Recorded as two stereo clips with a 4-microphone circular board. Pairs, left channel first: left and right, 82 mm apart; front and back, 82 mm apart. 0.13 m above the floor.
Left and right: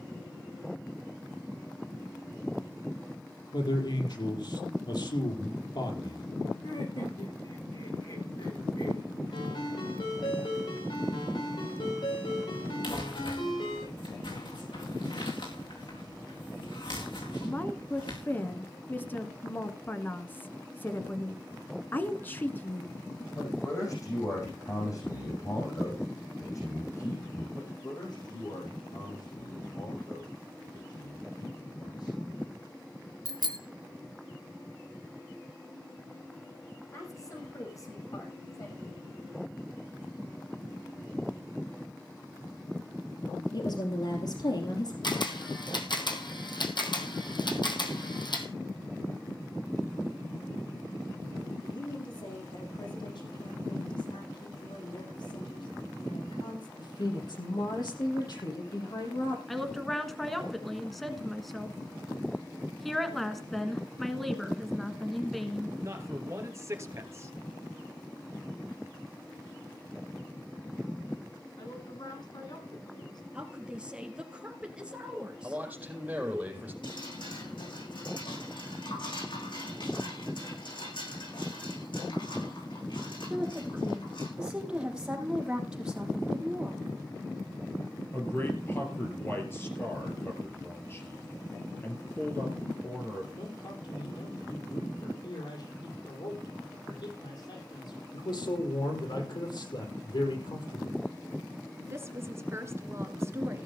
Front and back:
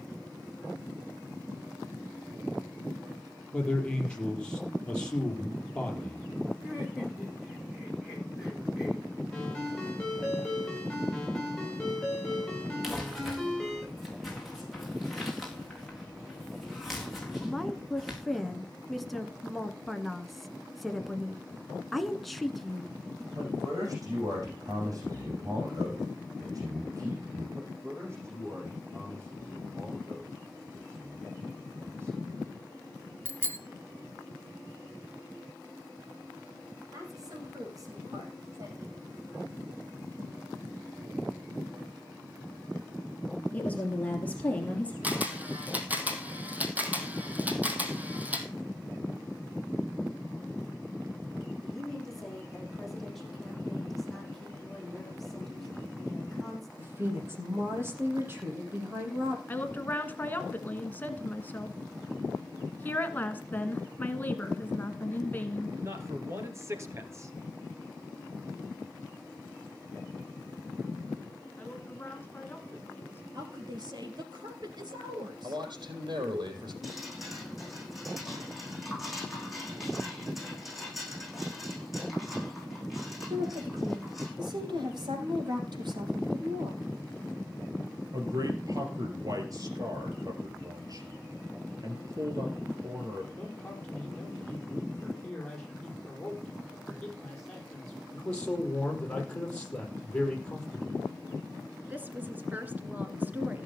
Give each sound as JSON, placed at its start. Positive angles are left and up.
{"t": 3.5, "sound": "a man speaking", "azimuth_deg": 80, "distance_m": 4.5}
{"t": 6.6, "sound": "laughter", "azimuth_deg": 95, "distance_m": 6.0}
{"t": 9.3, "sound": "a ringtone", "azimuth_deg": 85, "distance_m": 10.0}
{"t": 12.8, "sound": "crumpling", "azimuth_deg": 90, "distance_m": 4.5}
{"t": 17.4, "sound": "a woman speaking", "azimuth_deg": 90, "distance_m": 1.1}
{"t": 23.3, "sound": "a man speaking", "azimuth_deg": 140, "distance_m": 6.0}
{"t": 27.5, "sound": "a man speaking", "azimuth_deg": 125, "distance_m": 5.5}
{"t": 33.2, "sound": "a bicycle bell", "azimuth_deg": -65, "distance_m": 2.5}
{"t": 36.9, "sound": "a woman speaking", "azimuth_deg": 135, "distance_m": 6.0}
{"t": 43.5, "sound": "a woman speaking", "azimuth_deg": 70, "distance_m": 2.5}
{"t": 45.0, "sound": "a camera shutter", "azimuth_deg": 110, "distance_m": 2.5}
{"t": 51.6, "sound": "a woman speaking", "azimuth_deg": 85, "distance_m": 6.0}
{"t": 56.8, "sound": "a woman speaking", "azimuth_deg": 120, "distance_m": 5.0}
{"t": 59.5, "sound": "a woman speaking", "azimuth_deg": 5, "distance_m": 1.5}
{"t": 65.8, "sound": "a man speaking", "azimuth_deg": -135, "distance_m": 2.0}
{"t": 71.6, "sound": "a woman speaking", "azimuth_deg": 65, "distance_m": 5.0}
{"t": 73.3, "sound": "a woman speaking", "azimuth_deg": -165, "distance_m": 2.5}
{"t": 75.4, "sound": "a man speaking", "azimuth_deg": -160, "distance_m": 5.5}
{"t": 76.8, "sound": "dripping", "azimuth_deg": 90, "distance_m": 7.5}
{"t": 83.3, "sound": "a woman speaking", "azimuth_deg": -165, "distance_m": 4.0}
{"t": 88.1, "sound": "a man speaking", "azimuth_deg": 150, "distance_m": 3.0}
{"t": 93.4, "sound": "a man speaking", "azimuth_deg": 80, "distance_m": 5.5}
{"t": 98.1, "sound": "a man speaking", "azimuth_deg": 75, "distance_m": 4.5}
{"t": 101.9, "sound": "a woman speaking", "azimuth_deg": -125, "distance_m": 2.0}